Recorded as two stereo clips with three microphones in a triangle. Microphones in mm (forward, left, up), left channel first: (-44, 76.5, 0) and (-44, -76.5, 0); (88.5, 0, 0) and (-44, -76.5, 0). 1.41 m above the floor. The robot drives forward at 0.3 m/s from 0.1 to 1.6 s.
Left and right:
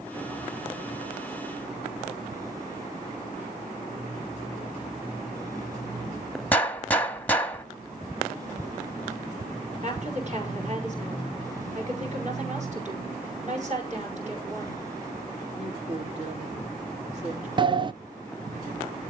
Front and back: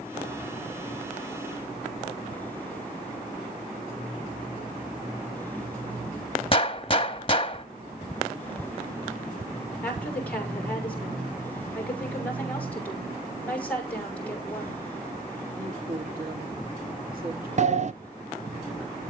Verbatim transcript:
After the cat had had his meal, I could think of nothing else to do, and I sat down to get warm. You could, uh, sit.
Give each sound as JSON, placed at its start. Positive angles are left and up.
{"t": 6.5, "sound": "a gunshot", "azimuth_deg": 20, "distance_m": 0.9}
{"t": 9.8, "sound": "a woman speaking", "azimuth_deg": -50, "distance_m": 6.0}
{"t": 15.6, "sound": "a woman speaking", "azimuth_deg": -130, "distance_m": 2.5}
{"t": 17.6, "sound": "a sliding door", "azimuth_deg": -140, "distance_m": 0.6}